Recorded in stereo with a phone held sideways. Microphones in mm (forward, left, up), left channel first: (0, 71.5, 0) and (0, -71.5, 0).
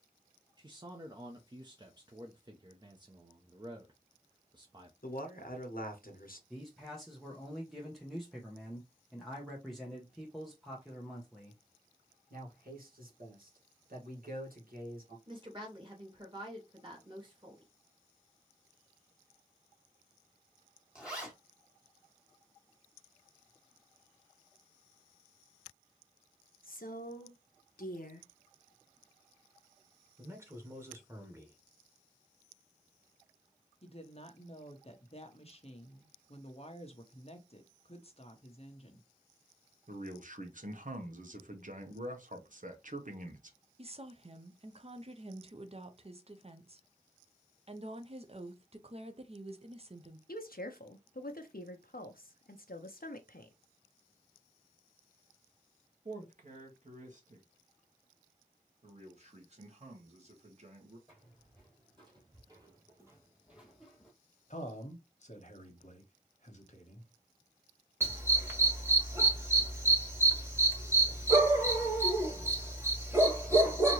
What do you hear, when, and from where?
0.6 s a man speaking: 30° right (ahead or behind), 0.7 m
5.0 s a man speaking: 75° left (ahead or behind), 1.2 m
6.5 s a man speaking: centre (ahead or behind), 0.9 m
12.3 s a man speaking: 75° right (ahead or behind), 2.0 m
15.3 s a woman speaking: 35° right (ahead or behind), 2.0 m
20.9 s a zipper: 5° right (ahead or behind), 1.8 m
26.6 s a woman speaking: 75° left (ahead or behind), 0.8 m
30.2 s a man speaking: 20° right (ahead or behind), 1.3 m
33.8 s a woman speaking: 45° left (ahead or behind), 1.0 m
39.9 s a man speaking: 60° right (ahead or behind), 1.0 m
43.8 s a woman speaking: 45° right (ahead or behind), 0.7 m
50.3 s a woman speaking: 80° left, 0.7 m
56.0 s a man speaking: 55° right (ahead or behind), 1.7 m
58.8 s a man speaking: 50° right (ahead or behind), 1.8 m
61.1 s footsteps: 30° right (ahead or behind), 3 m; by 64.1 s centre (ahead or behind), 2 m
64.5 s a man speaking: 50° left (ahead or behind), 1.3 m
68.0 s a dog barking: 15° right (ahead or behind), 1.8 m